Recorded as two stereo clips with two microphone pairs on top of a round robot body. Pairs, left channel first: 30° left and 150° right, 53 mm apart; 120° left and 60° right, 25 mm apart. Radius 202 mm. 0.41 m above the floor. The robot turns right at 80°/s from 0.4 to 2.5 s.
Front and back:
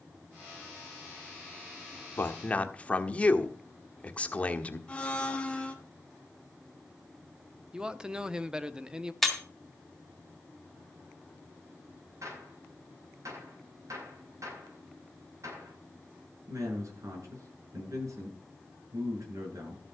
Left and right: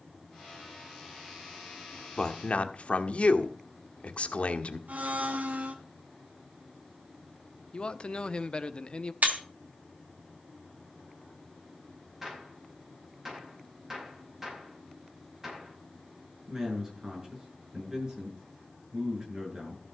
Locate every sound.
2.2 s a man speaking: 60° left, 1.5 m; by 4.8 s 90° left, 1.5 m
4.9 s a blender: 40° right, 1.1 m
7.7 s a man speaking: 135° left, 1.3 m
9.2 s breaking glass: 60° right, 3 m
12.2 s a gunshot: 140° right, 5.5 m
16.5 s a man speaking: 130° right, 7 m